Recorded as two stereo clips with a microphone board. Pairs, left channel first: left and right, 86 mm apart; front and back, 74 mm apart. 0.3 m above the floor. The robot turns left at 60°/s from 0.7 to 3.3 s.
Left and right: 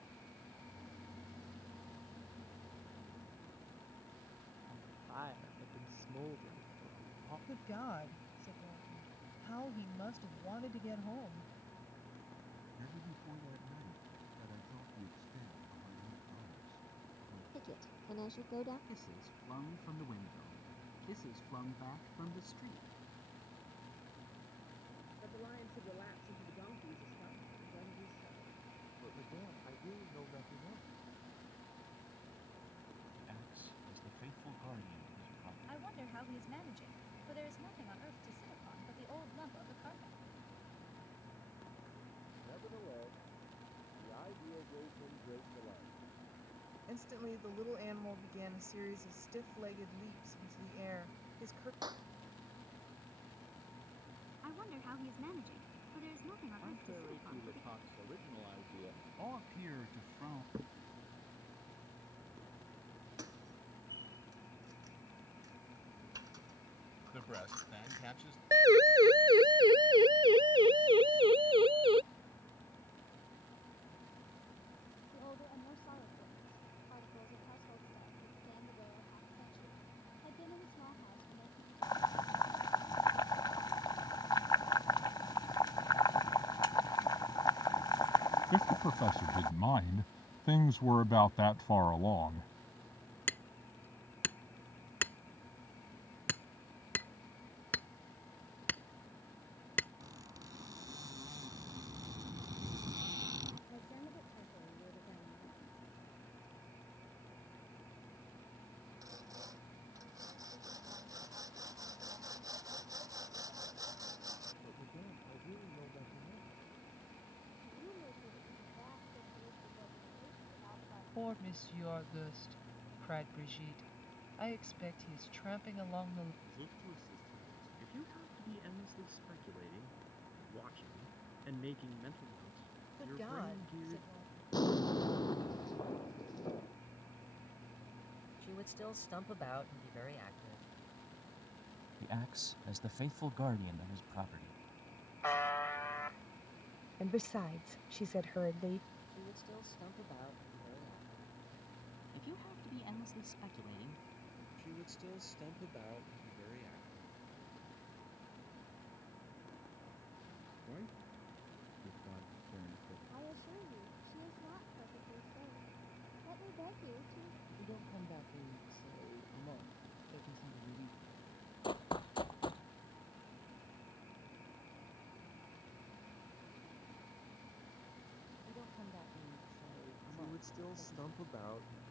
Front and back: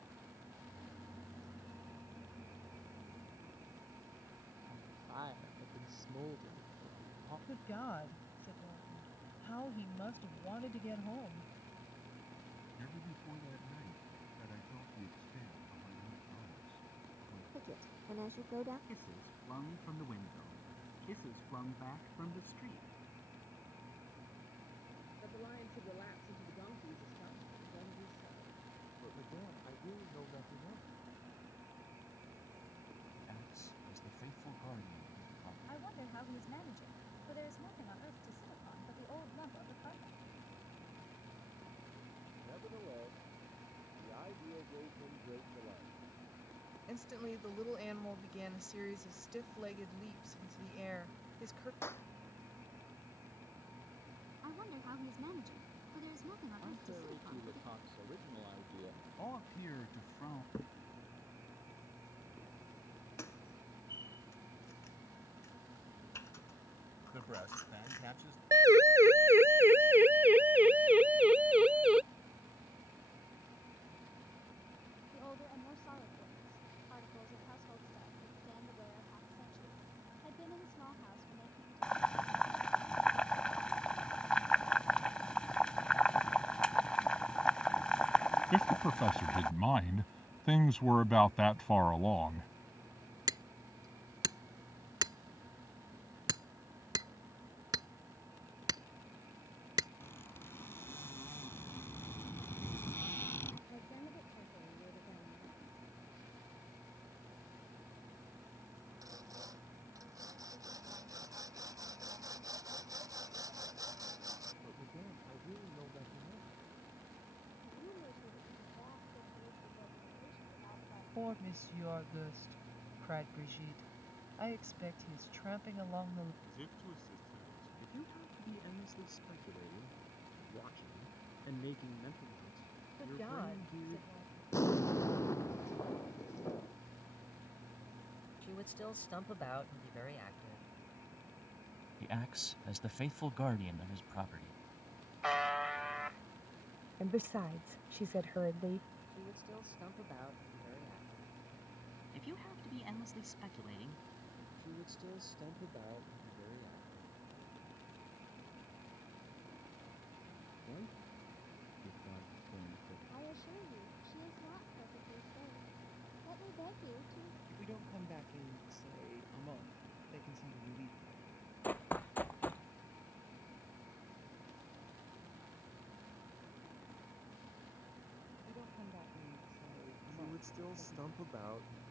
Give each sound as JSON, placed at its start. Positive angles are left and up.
{"t": 4.7, "sound": "a woman speaking", "azimuth_deg": -155}
{"t": 7.5, "sound": "a woman speaking", "azimuth_deg": 45}
{"t": 12.8, "sound": "a man speaking", "azimuth_deg": -70}
{"t": 17.5, "sound": "a woman speaking", "azimuth_deg": 120}
{"t": 18.9, "sound": "a man speaking", "azimuth_deg": 60}
{"t": 25.2, "sound": "a woman speaking", "azimuth_deg": 40}
{"t": 29.0, "sound": "a man speaking", "azimuth_deg": 35}
{"t": 33.2, "sound": "a man speaking", "azimuth_deg": -25}
{"t": 35.7, "sound": "a woman speaking", "azimuth_deg": 0}
{"t": 42.4, "sound": "a man speaking", "azimuth_deg": 135}
{"t": 46.9, "sound": "a woman speaking", "azimuth_deg": -100}
{"t": 51.8, "sound": "a clap", "azimuth_deg": -55}
{"t": 54.4, "sound": "a woman speaking", "azimuth_deg": -160}
{"t": 56.6, "sound": "a man speaking", "azimuth_deg": -160}
{"t": 59.2, "sound": "a man speaking", "azimuth_deg": -35}
{"t": 60.5, "sound": "a crack", "azimuth_deg": -50}
{"t": 67.1, "sound": "a man speaking", "azimuth_deg": 165}
{"t": 68.5, "sound": "a siren", "azimuth_deg": -140}
{"t": 75.1, "sound": "a woman speaking", "azimuth_deg": 80}
{"t": 81.8, "sound": "boiling", "azimuth_deg": 75}
{"t": 88.5, "sound": "a man speaking", "azimuth_deg": 80}
{"t": 93.3, "sound": "hammering", "azimuth_deg": 155}
{"t": 100.0, "sound": "a squeak", "azimuth_deg": -55}
{"t": 103.7, "sound": "a woman speaking", "azimuth_deg": 40}
{"t": 109.0, "sound": "sawing", "azimuth_deg": -140}
{"t": 114.6, "sound": "a man speaking", "azimuth_deg": 100}
{"t": 117.7, "sound": "a woman speaking", "azimuth_deg": 10}
{"t": 121.1, "sound": "a woman speaking", "azimuth_deg": 160}
{"t": 126.4, "sound": "a man speaking", "azimuth_deg": -80}
{"t": 127.8, "sound": "a woman speaking", "azimuth_deg": -20}
{"t": 133.0, "sound": "a woman speaking", "azimuth_deg": 15}
{"t": 134.5, "sound": "an explosion", "azimuth_deg": 50}
{"t": 138.4, "sound": "a man speaking", "azimuth_deg": 45}
{"t": 142.0, "sound": "a man speaking", "azimuth_deg": -100}
{"t": 145.2, "sound": "a buzzer", "azimuth_deg": 105}
{"t": 147.0, "sound": "a woman speaking", "azimuth_deg": 160}
{"t": 149.1, "sound": "a man speaking", "azimuth_deg": 110}
{"t": 152.1, "sound": "a woman speaking", "azimuth_deg": 90}
{"t": 154.6, "sound": "a man speaking", "azimuth_deg": 180}
{"t": 160.6, "sound": "a man speaking", "azimuth_deg": -10}
{"t": 163.1, "sound": "a woman speaking", "azimuth_deg": -35}
{"t": 167.5, "sound": "a woman speaking", "azimuth_deg": 95}
{"t": 171.6, "sound": "running footsteps", "azimuth_deg": 65}
{"t": 178.4, "sound": "a woman speaking", "azimuth_deg": 170}
{"t": 180.1, "sound": "a man speaking", "azimuth_deg": 130}